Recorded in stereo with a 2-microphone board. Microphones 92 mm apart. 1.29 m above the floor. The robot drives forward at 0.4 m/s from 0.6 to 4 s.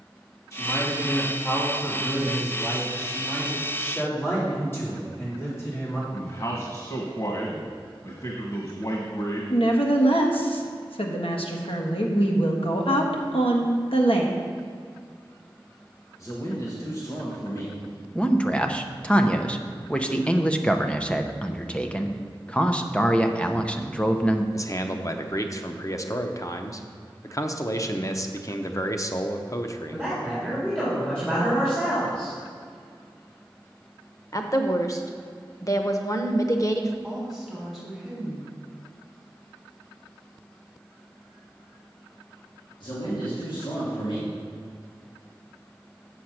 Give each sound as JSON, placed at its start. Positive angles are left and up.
{"t": 0.5, "sound": "a man speaking", "side_deg": 40, "distance_m": 2.5}
{"t": 6.1, "sound": "a man speaking", "side_deg": 45, "distance_m": 1.3}
{"t": 9.5, "sound": "a woman speaking", "side_deg": 75, "distance_m": 1.5}
{"t": 16.2, "sound": "a man speaking", "side_deg": 35, "distance_m": 1.6}
{"t": 18.1, "sound": "a man speaking", "side_deg": 10, "distance_m": 0.7}
{"t": 24.5, "sound": "a man speaking", "side_deg": 35, "distance_m": 0.7}
{"t": 29.9, "sound": "a man speaking", "side_deg": 10, "distance_m": 3.5}
{"t": 34.3, "sound": "a woman speaking", "side_deg": 40, "distance_m": 0.9}
{"t": 37.0, "sound": "a woman speaking", "side_deg": 0, "distance_m": 3.5}
{"t": 42.8, "sound": "a man speaking", "side_deg": 60, "distance_m": 2.5}